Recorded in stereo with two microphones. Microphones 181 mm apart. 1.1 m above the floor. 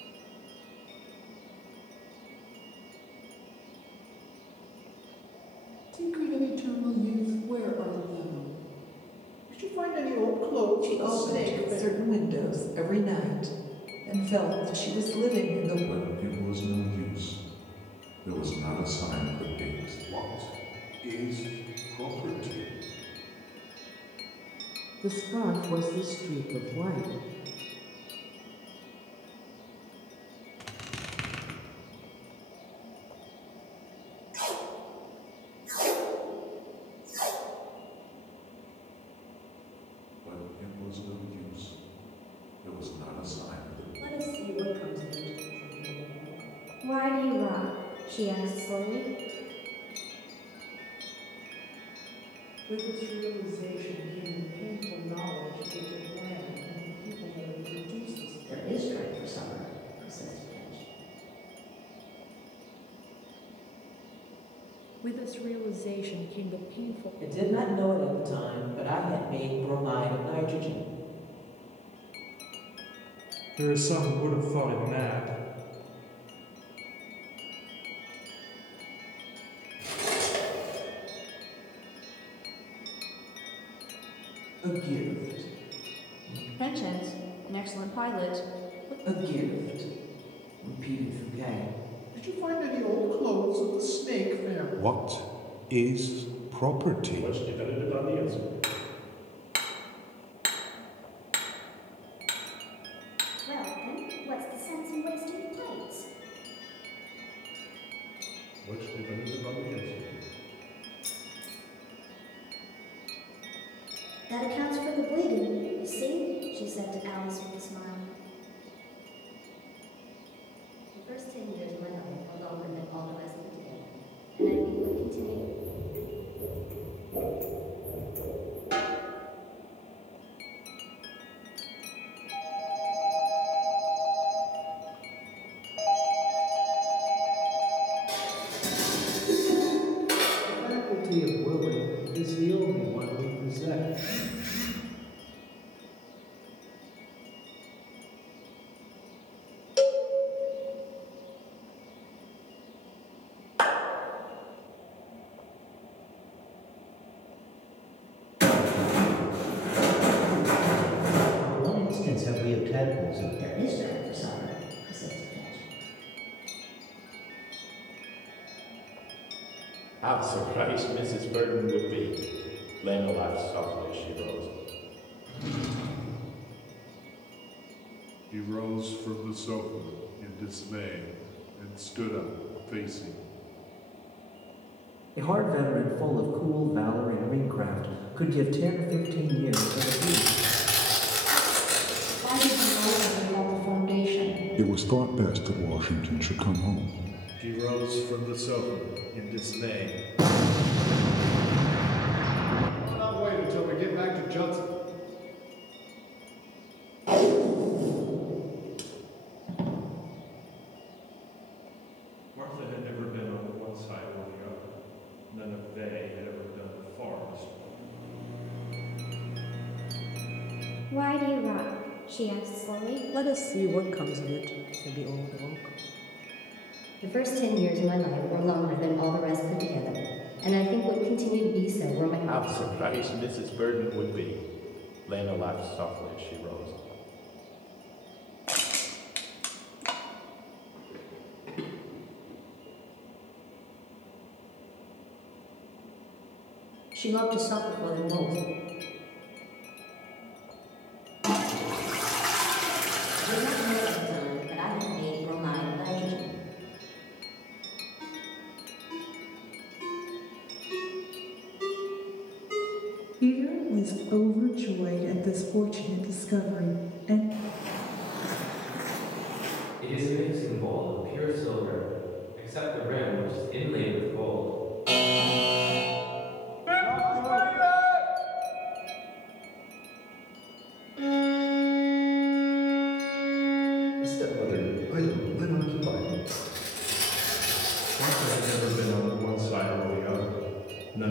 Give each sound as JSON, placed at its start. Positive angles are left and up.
{"t": 5.9, "sound": "a woman speaking", "side_deg": -5, "distance_m": 1.9}
{"t": 9.5, "sound": "a man speaking", "side_deg": -55, "distance_m": 3.0}
{"t": 10.8, "sound": "a woman speaking", "side_deg": -50, "distance_m": 2.0}
{"t": 15.9, "sound": "a man speaking", "side_deg": -60, "distance_m": 1.6}
{"t": 20.1, "sound": "a man speaking", "side_deg": -35, "distance_m": 2.5}
{"t": 25.0, "sound": "a woman speaking", "side_deg": -25, "distance_m": 0.7}
{"t": 30.6, "sound": "a squeak", "side_deg": 0, "distance_m": 0.8}
{"t": 34.3, "sound": "tape being pulled", "side_deg": -55, "distance_m": 0.8}
{"t": 40.2, "sound": "a man speaking", "side_deg": -65, "distance_m": 2.5}
{"t": 44.0, "sound": "a woman speaking", "side_deg": -55, "distance_m": 3.0}
{"t": 46.8, "sound": "a woman speaking", "side_deg": -30, "distance_m": 1.1}
{"t": 52.7, "sound": "a woman speaking", "side_deg": -75, "distance_m": 3.5}
{"t": 58.5, "sound": "a woman speaking", "side_deg": -45, "distance_m": 3.5}
{"t": 65.0, "sound": "a woman speaking", "side_deg": 80, "distance_m": 0.7}
{"t": 67.2, "sound": "a woman speaking", "side_deg": -50, "distance_m": 2.0}
{"t": 73.6, "sound": "a man speaking", "side_deg": -55, "distance_m": 0.8}
{"t": 79.8, "sound": "cutlery clinking", "side_deg": -60, "distance_m": 1.8}
{"t": 84.6, "sound": "a woman speaking", "side_deg": -70, "distance_m": 3.0}
{"t": 86.6, "sound": "a woman speaking", "side_deg": 25, "distance_m": 1.2}
{"t": 89.0, "sound": "a woman speaking", "side_deg": -55, "distance_m": 1.9}
{"t": 92.1, "sound": "a man speaking", "side_deg": -75, "distance_m": 1.9}
{"t": 94.8, "sound": "a man speaking", "side_deg": -40, "distance_m": 0.6}
{"t": 97.2, "sound": "a man speaking", "side_deg": -55, "distance_m": 3.5}
{"t": 98.6, "sound": "hammering", "side_deg": -55, "distance_m": 0.9}
{"t": 103.5, "sound": "a woman speaking", "side_deg": 60, "distance_m": 1.6}
{"t": 108.6, "sound": "a man speaking", "side_deg": -10, "distance_m": 2.5}
{"t": 111.0, "sound": "keys jangling", "side_deg": -35, "distance_m": 1.6}
{"t": 114.3, "sound": "a woman speaking", "side_deg": -70, "distance_m": 2.5}
{"t": 121.0, "sound": "a woman speaking", "side_deg": -70, "distance_m": 2.5}
{"t": 124.4, "sound": "scissors", "side_deg": -70, "distance_m": 2.5}
{"t": 128.7, "sound": "a snare drum", "side_deg": -85, "distance_m": 3.0}
{"t": 132.3, "sound": "a phone ringing", "side_deg": 15, "distance_m": 1.5}
{"t": 138.1, "sound": "dishes clattering", "side_deg": -75, "distance_m": 1.9}
{"t": 140.5, "sound": "a man speaking", "side_deg": -25, "distance_m": 3.0}
{"t": 143.9, "sound": "a phone buzzing", "side_deg": 60, "distance_m": 1.4}
{"t": 149.8, "sound": "a cowbell", "side_deg": -5, "distance_m": 1.4}
{"t": 153.6, "sound": "a clap", "side_deg": -25, "distance_m": 3.0}
{"t": 158.4, "sound": "a rattle", "side_deg": -85, "distance_m": 2.0}
{"t": 161.4, "sound": "a man speaking", "side_deg": 0, "distance_m": 2.0}
{"t": 163.4, "sound": "a woman speaking", "side_deg": -80, "distance_m": 2.5}
{"t": 170.0, "sound": "a man speaking", "side_deg": -50, "distance_m": 1.9}
{"t": 175.3, "sound": "a drawer", "side_deg": 20, "distance_m": 1.4}
{"t": 178.3, "sound": "a man speaking", "side_deg": -5, "distance_m": 1.5}
{"t": 185.2, "sound": "a man speaking", "side_deg": -25, "distance_m": 1.4}
{"t": 189.5, "sound": "tearing paper", "side_deg": 0, "distance_m": 1.8}
{"t": 192.1, "sound": "a woman speaking", "side_deg": -70, "distance_m": 3.0}
{"t": 194.6, "sound": "a man speaking", "side_deg": -35, "distance_m": 0.5}
{"t": 197.4, "sound": "a man speaking", "side_deg": -60, "distance_m": 1.3}
{"t": 200.2, "sound": "an explosion", "side_deg": -20, "distance_m": 0.6}
{"t": 202.8, "sound": "a man speaking", "side_deg": -75, "distance_m": 2.0}
{"t": 207.1, "sound": "tape being pulled", "side_deg": -50, "distance_m": 1.0}
{"t": 212.3, "sound": "a man speaking", "side_deg": -65, "distance_m": 1.7}
{"t": 217.6, "sound": "a microwave", "side_deg": -40, "distance_m": 0.6}
{"t": 220.9, "sound": "a woman speaking", "side_deg": 35, "distance_m": 0.7}
{"t": 223.1, "sound": "a woman speaking", "side_deg": 15, "distance_m": 0.6}
{"t": 227.0, "sound": "a woman speaking", "side_deg": 65, "distance_m": 1.6}
{"t": 232.3, "sound": "a man speaking", "side_deg": -10, "distance_m": 1.2}
{"t": 238.5, "sound": "crushing", "side_deg": 10, "distance_m": 0.7}
{"t": 240.8, "sound": "running footsteps", "side_deg": -35, "distance_m": 3.0}
{"t": 246.9, "sound": "a woman speaking", "side_deg": -55, "distance_m": 1.3}
{"t": 251.2, "sound": "a toilet flushing", "side_deg": 0, "distance_m": 0.9}
{"t": 253.2, "sound": "a woman speaking", "side_deg": -60, "distance_m": 3.5}
{"t": 258.0, "sound": "a ringtone", "side_deg": -20, "distance_m": 3.0}
{"t": 263.2, "sound": "a woman speaking", "side_deg": 80, "distance_m": 1.1}
{"t": 267.3, "sound": "footsteps", "side_deg": 55, "distance_m": 1.8}
{"t": 269.8, "sound": "a man speaking", "side_deg": -80, "distance_m": 3.5}
{"t": 274.9, "sound": "a buzzer", "side_deg": -10, "distance_m": 3.0}
{"t": 276.7, "sound": "a shout", "side_deg": 15, "distance_m": 1.1}
{"t": 281.0, "sound": "a violin", "side_deg": -30, "distance_m": 1.6}
{"t": 284.0, "sound": "a man speaking", "side_deg": -65, "distance_m": 3.0}
{"t": 286.3, "sound": "tearing paper", "side_deg": -85, "distance_m": 3.0}
{"t": 288.0, "sound": "a man speaking", "side_deg": -70, "distance_m": 3.5}